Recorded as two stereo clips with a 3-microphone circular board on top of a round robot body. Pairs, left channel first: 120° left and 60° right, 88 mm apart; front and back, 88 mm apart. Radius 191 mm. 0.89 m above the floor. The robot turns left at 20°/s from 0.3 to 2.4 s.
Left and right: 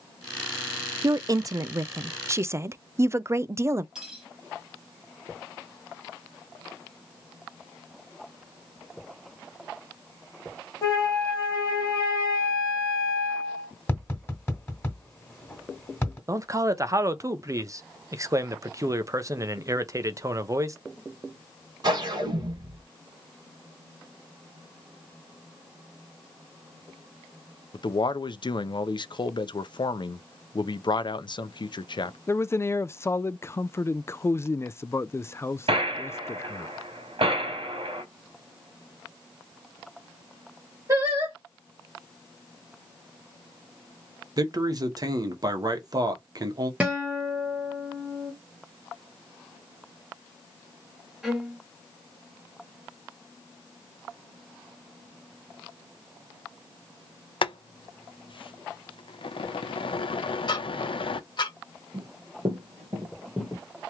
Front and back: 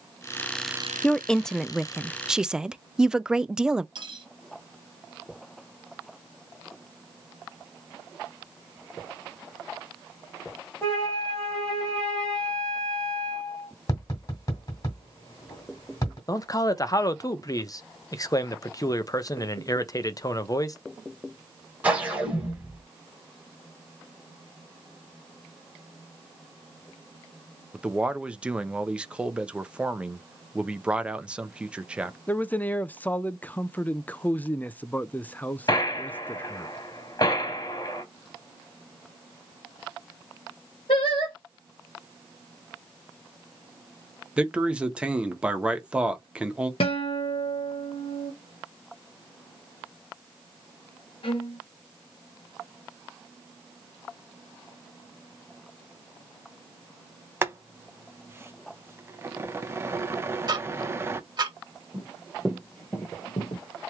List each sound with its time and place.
1.0 s a woman speaking: 75° right, 0.5 m; by 3.9 s 100° right, 0.5 m
4.0 s cutlery clinking: 145° right, 0.9 m
10.8 s a flute: 75° left, 0.8 m
13.9 s tapping: 50° left, 1.6 m
16.3 s a man speaking: 25° right, 0.9 m
21.8 s a whoosh: 105° right, 1.4 m
27.7 s a man speaking: 105° left, 0.8 m
32.3 s a man speaking: 65° left, 0.5 m
35.7 s a gunshot: 45° right, 1.7 m
40.9 s singing: 10° right, 0.8 m
44.4 s a man speaking: 105° right, 1.1 m
46.8 s a guitar: 15° left, 0.9 m
51.2 s a violin: 25° left, 0.9 m
57.4 s boiling: 120° left, 0.7 m
60.5 s ticking: 145° left, 1.6 m
61.9 s running footsteps: 110° right, 1.4 m; by 63.6 s 35° left, 1.0 m